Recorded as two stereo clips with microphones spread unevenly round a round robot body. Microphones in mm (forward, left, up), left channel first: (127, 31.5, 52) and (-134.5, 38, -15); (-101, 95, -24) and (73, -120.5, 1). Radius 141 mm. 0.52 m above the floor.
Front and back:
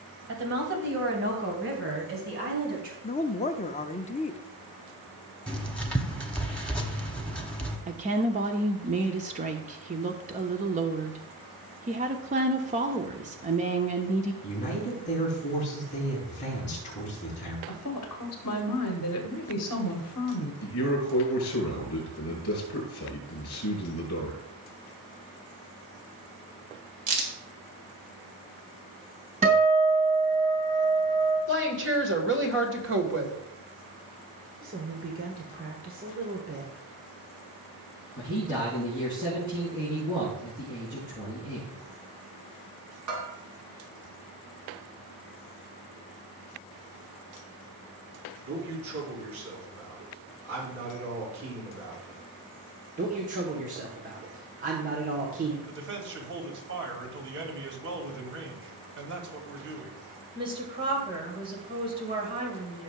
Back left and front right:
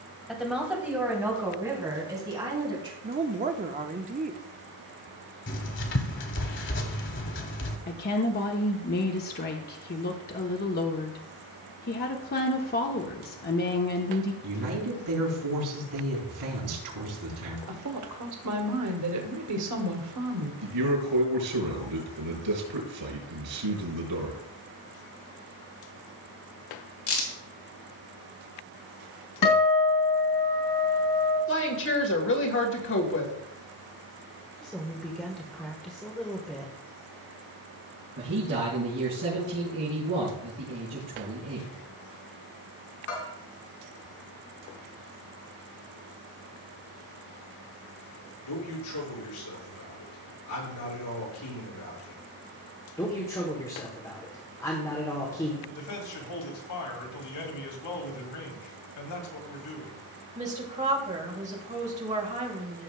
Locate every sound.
0.3 s a woman speaking: 140° right, 2.5 m; by 2.9 s 125° right, 4.5 m
3.0 s a woman speaking: 65° right, 0.6 m
5.5 s writing: 95° left, 1.5 m
7.9 s a woman speaking: 155° left, 0.9 m
14.4 s a man speaking: 70° right, 4 m
17.7 s a woman speaking: 35° right, 1.7 m
20.6 s a man speaking: 45° right, 4.5 m
27.1 s a crack: 165° left, 3 m
29.4 s a guitar: 120° left, 3 m
31.5 s a woman speaking: 160° left, 2 m
34.6 s a woman speaking: 145° right, 1.4 m
38.2 s a man speaking: 95° right, 4.5 m
43.1 s a bell: 165° left, 3.5 m
48.5 s a man speaking: 150° left, 6.5 m
53.0 s a man speaking: 160° right, 1.6 m
55.6 s a man speaking: 140° left, 3 m
60.4 s a woman speaking: 115° right, 2.5 m